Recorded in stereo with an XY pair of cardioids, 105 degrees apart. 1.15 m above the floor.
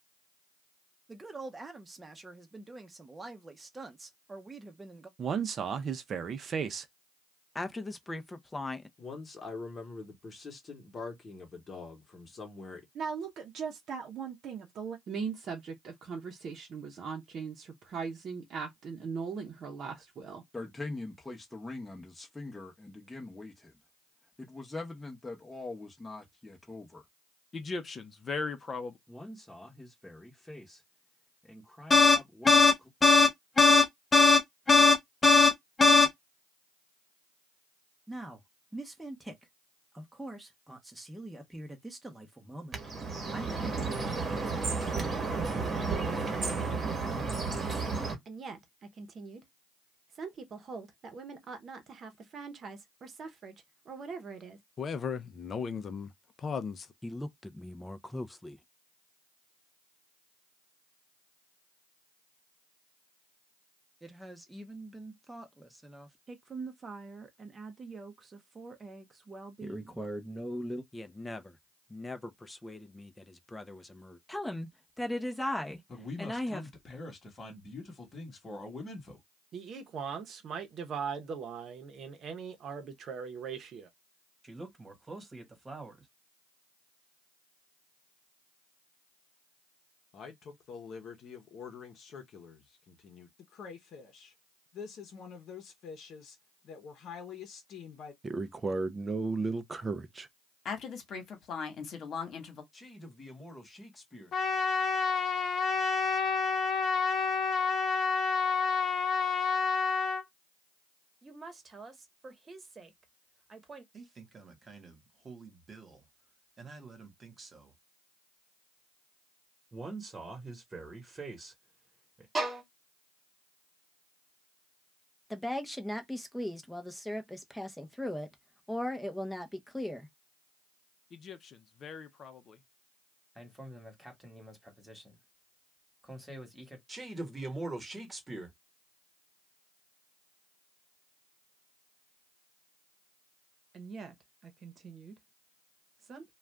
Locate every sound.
1.1 s a woman speaking: 20° right, 0.9 m
5.2 s a man speaking: 50° right, 0.7 m
7.5 s a woman speaking: 15° left, 0.6 m
9.0 s a man speaking: 35° left, 1.1 m
12.9 s a woman speaking: 60° right, 0.7 m
15.1 s a woman speaking: 55° right, 0.8 m
20.5 s a man speaking: 15° left, 0.9 m
27.5 s a man speaking: 35° left, 0.8 m
29.1 s a man speaking: 10° left, 1.0 m
31.9 s an alarm: 20° left, 0.7 m
38.1 s a man speaking: 5° right, 0.9 m
42.7 s a bird: 35° right, 1.1 m
48.2 s a woman speaking: 50° right, 0.9 m
54.8 s a man speaking: 40° left, 0.6 m
57.0 s a man speaking: 10° left, 0.5 m
64.0 s a woman speaking: 10° right, 1.0 m
66.3 s a woman speaking: 30° right, 0.7 m
69.6 s a man speaking: 5° right, 0.8 m
70.9 s a man speaking: 15° left, 0.6 m
74.3 s a woman speaking: 10° left, 0.9 m
75.9 s a man speaking: 30° left, 1.3 m
79.5 s a man speaking: 55° right, 0.8 m
84.4 s a man speaking: 25° right, 1.5 m
90.1 s a man speaking: 60° left, 0.8 m
93.4 s a woman speaking: 65° left, 0.8 m
98.2 s a man speaking: 25° right, 0.5 m
100.7 s a woman speaking: 60° left, 1.2 m
102.7 s a man speaking: 20° left, 1.2 m
104.3 s a trumpet: 55° left, 0.9 m
111.2 s a woman speaking: 30° right, 1.2 m
113.9 s a man speaking: 35° right, 1.3 m
119.7 s a man speaking: 25° right, 1.3 m
122.3 s a violin: 25° right, 1.6 m
125.3 s a woman speaking: 5° left, 0.7 m
131.1 s a man speaking: 55° left, 0.7 m
133.3 s a man speaking: 10° right, 1.4 m
136.9 s a man speaking: 20° right, 1.3 m
143.7 s a woman speaking: 45° right, 1.0 m